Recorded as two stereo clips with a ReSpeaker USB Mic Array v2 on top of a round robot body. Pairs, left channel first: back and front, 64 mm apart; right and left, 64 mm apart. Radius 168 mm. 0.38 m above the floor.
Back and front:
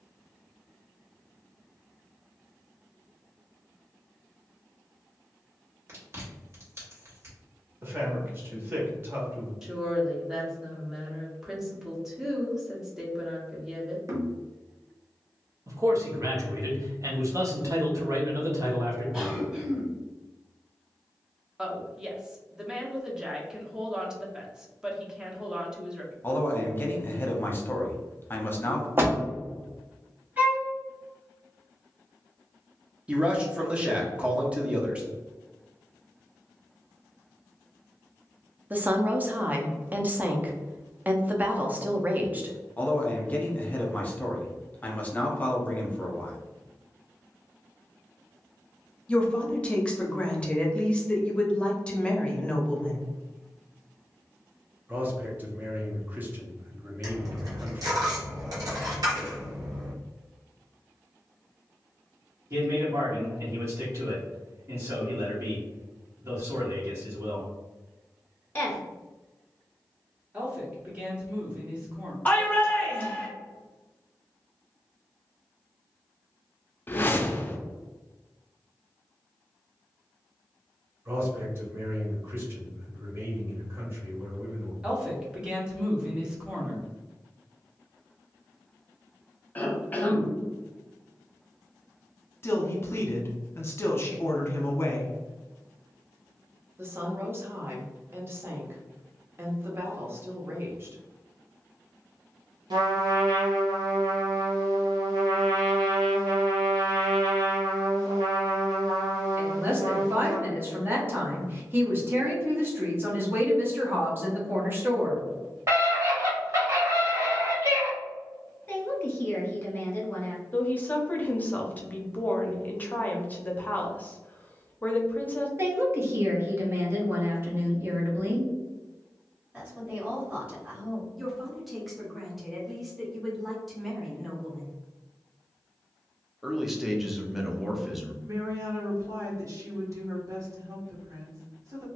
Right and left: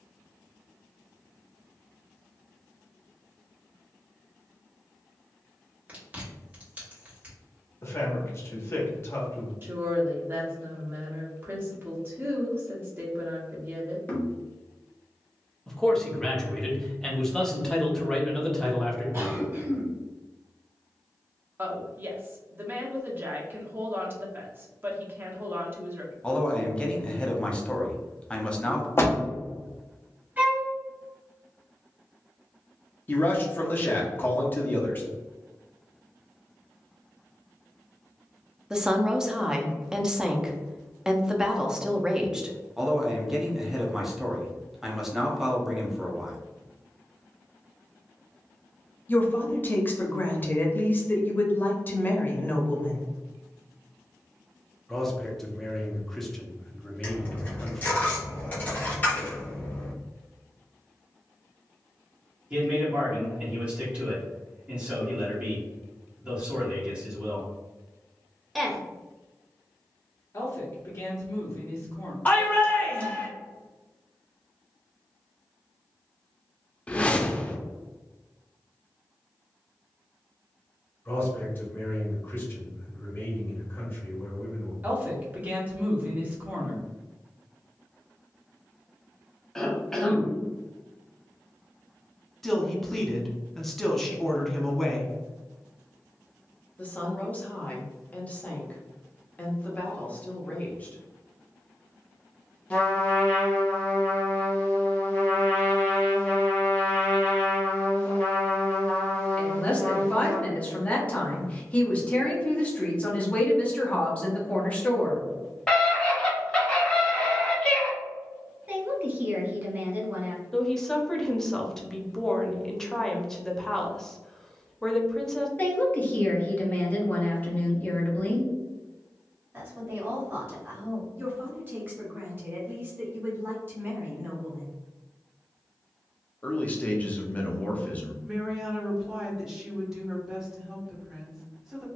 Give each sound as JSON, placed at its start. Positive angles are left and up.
{"t": 5.9, "sound": "chewing", "azimuth_deg": 30, "distance_m": 1.9}
{"t": 7.8, "sound": "a man speaking", "azimuth_deg": -50, "distance_m": 1.4}
{"t": 9.6, "sound": "a woman speaking", "azimuth_deg": 80, "distance_m": 1.0}
{"t": 14.1, "sound": "knocking", "azimuth_deg": -25, "distance_m": 1.1}
{"t": 15.7, "sound": "a man speaking", "azimuth_deg": -10, "distance_m": 1.2}
{"t": 19.1, "sound": "a cough", "azimuth_deg": 75, "distance_m": 1.9}
{"t": 21.6, "sound": "a woman speaking", "azimuth_deg": 75, "distance_m": 1.0}
{"t": 26.2, "sound": "a man speaking", "azimuth_deg": -150, "distance_m": 0.9}
{"t": 29.0, "sound": "a door slam", "azimuth_deg": -45, "distance_m": 1.0}
{"t": 30.4, "sound": "a violin", "azimuth_deg": 45, "distance_m": 1.5}
{"t": 33.1, "sound": "a man speaking", "azimuth_deg": -60, "distance_m": 1.0}
{"t": 38.7, "sound": "a woman speaking", "azimuth_deg": 25, "distance_m": 0.8}
{"t": 42.8, "sound": "a man speaking", "azimuth_deg": 165, "distance_m": 1.1}
{"t": 49.1, "sound": "a woman speaking", "azimuth_deg": -120, "distance_m": 1.0}
{"t": 54.9, "sound": "a man speaking", "azimuth_deg": -10, "distance_m": 1.0}
{"t": 57.0, "sound": "a dropped coin", "azimuth_deg": -25, "distance_m": 1.1}
{"t": 62.5, "sound": "a man speaking", "azimuth_deg": 30, "distance_m": 1.7}
{"t": 68.5, "sound": "a woman speaking", "azimuth_deg": 180, "distance_m": 0.8}
{"t": 70.3, "sound": "a man speaking", "azimuth_deg": -60, "distance_m": 1.3}
{"t": 72.2, "sound": "a shout", "azimuth_deg": -135, "distance_m": 0.8}
{"t": 76.9, "sound": "a whoosh", "azimuth_deg": -145, "distance_m": 0.6}
{"t": 81.0, "sound": "a man speaking", "azimuth_deg": -35, "distance_m": 1.9}
{"t": 84.8, "sound": "a man speaking", "azimuth_deg": 65, "distance_m": 1.4}
{"t": 89.5, "sound": "a cough", "azimuth_deg": -160, "distance_m": 1.1}
{"t": 92.4, "sound": "a man speaking", "azimuth_deg": -175, "distance_m": 1.0}
{"t": 96.8, "sound": "a woman speaking", "azimuth_deg": -35, "distance_m": 1.2}
{"t": 102.7, "sound": "a trumpet", "azimuth_deg": -20, "distance_m": 0.9}
{"t": 109.4, "sound": "a woman speaking", "azimuth_deg": -30, "distance_m": 1.2}
{"t": 115.7, "sound": "a scream", "azimuth_deg": -20, "distance_m": 1.6}
{"t": 118.7, "sound": "a woman speaking", "azimuth_deg": 130, "distance_m": 1.3}
{"t": 120.5, "sound": "a woman speaking", "azimuth_deg": -165, "distance_m": 0.9}
{"t": 125.6, "sound": "a woman speaking", "azimuth_deg": -35, "distance_m": 1.0}
{"t": 129.5, "sound": "a woman speaking", "azimuth_deg": 55, "distance_m": 1.9}
{"t": 131.2, "sound": "a woman speaking", "azimuth_deg": 90, "distance_m": 1.2}
{"t": 136.4, "sound": "a man speaking", "azimuth_deg": -80, "distance_m": 0.8}
{"t": 138.2, "sound": "a woman speaking", "azimuth_deg": 10, "distance_m": 1.5}